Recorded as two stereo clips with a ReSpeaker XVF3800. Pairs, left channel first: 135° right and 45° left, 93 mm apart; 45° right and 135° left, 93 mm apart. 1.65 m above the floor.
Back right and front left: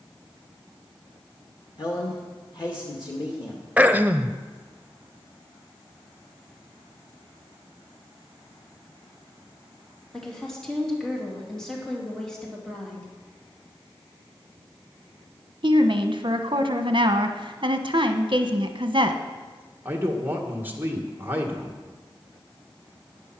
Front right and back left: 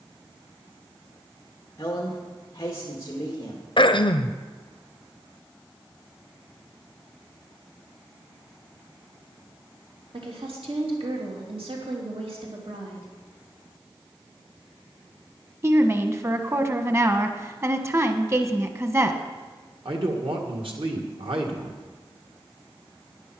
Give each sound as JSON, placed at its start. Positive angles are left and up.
{"t": 1.8, "sound": "a man speaking", "azimuth_deg": -95, "distance_m": 1.9}
{"t": 3.8, "sound": "throat clearing", "azimuth_deg": -30, "distance_m": 0.6}
{"t": 10.1, "sound": "a woman speaking", "azimuth_deg": 140, "distance_m": 3.0}
{"t": 15.6, "sound": "a woman speaking", "azimuth_deg": 75, "distance_m": 1.2}
{"t": 19.9, "sound": "a man speaking", "azimuth_deg": 115, "distance_m": 2.0}